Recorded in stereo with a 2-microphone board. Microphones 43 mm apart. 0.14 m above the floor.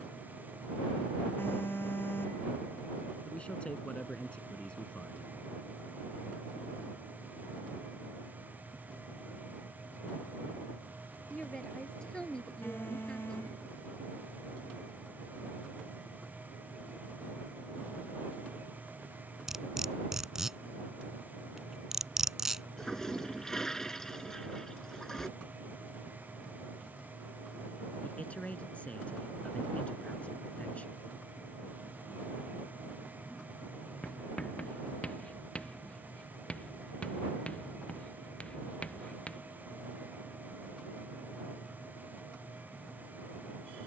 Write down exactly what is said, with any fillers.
We shall take whatever antiquities we find. Your red eyes tell me that you are unhappy. The iterate state of an interactive perfection.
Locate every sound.
1.4 s an alarm: 55° left (ahead or behind)
3.2 s a man speaking: 25° left (ahead or behind)
11.3 s a woman speaking: 20° left (ahead or behind)
12.6 s an alarm: 65° left (ahead or behind)
19.5 s cutlery clinking: 10° right (ahead or behind)
22.8 s a toilet flushing: 10° left (ahead or behind)
28.0 s a man speaking: 35° left (ahead or behind)
34.0 s writing: 30° left (ahead or behind)